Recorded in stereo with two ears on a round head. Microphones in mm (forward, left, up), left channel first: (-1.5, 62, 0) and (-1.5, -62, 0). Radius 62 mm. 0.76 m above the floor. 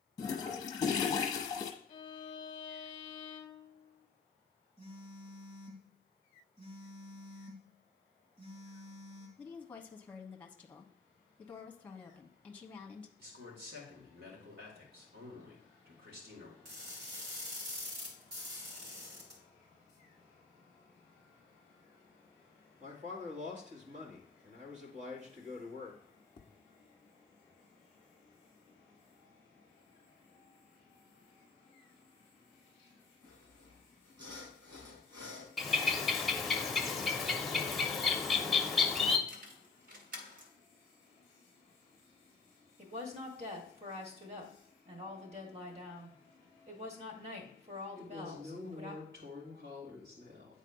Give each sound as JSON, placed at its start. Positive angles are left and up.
{"t": 0.2, "sound": "a toilet flushing", "side_deg": 30, "distance_m": 1.1}
{"t": 1.9, "sound": "a violin", "side_deg": 35, "distance_m": 0.7}
{"t": 4.8, "sound": "a phone buzzing", "side_deg": -45, "distance_m": 2.0}
{"t": 9.4, "sound": "a woman speaking", "side_deg": 10, "distance_m": 1.0}
{"t": 13.2, "sound": "a man speaking", "side_deg": -75, "distance_m": 2.0}
{"t": 16.6, "sound": "crushing", "side_deg": -85, "distance_m": 2.5}
{"t": 22.8, "sound": "a man speaking", "side_deg": -55, "distance_m": 1.9}
{"t": 26.4, "sound": "tapping", "side_deg": 35, "distance_m": 1.0}
{"t": 33.2, "sound": "sawing", "side_deg": -30, "distance_m": 3.0}
{"t": 35.6, "sound": "a bird", "side_deg": 0, "distance_m": 0.7}
{"t": 39.3, "sound": "keys jangling", "side_deg": -65, "distance_m": 1.1}
{"t": 42.8, "sound": "a woman speaking", "side_deg": -50, "distance_m": 1.5}
{"t": 48.0, "sound": "a woman speaking", "side_deg": -80, "distance_m": 3.0}